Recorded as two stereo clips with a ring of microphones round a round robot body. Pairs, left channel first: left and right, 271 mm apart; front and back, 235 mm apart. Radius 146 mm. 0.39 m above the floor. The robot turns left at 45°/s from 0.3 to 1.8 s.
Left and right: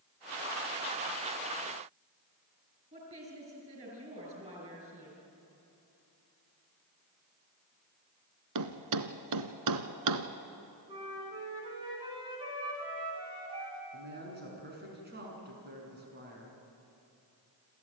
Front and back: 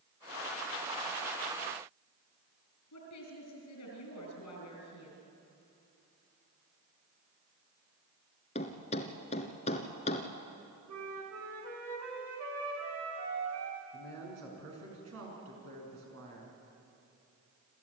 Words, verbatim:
What business is it of yours while you're here? "The man's a perfect trump," declared the squire.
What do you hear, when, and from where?
2.9 s a woman speaking: 25° right, 6.5 m
8.6 s a thud: 70° right, 1.1 m
10.9 s a flute: 165° right, 4 m
13.9 s a man speaking: 145° right, 6 m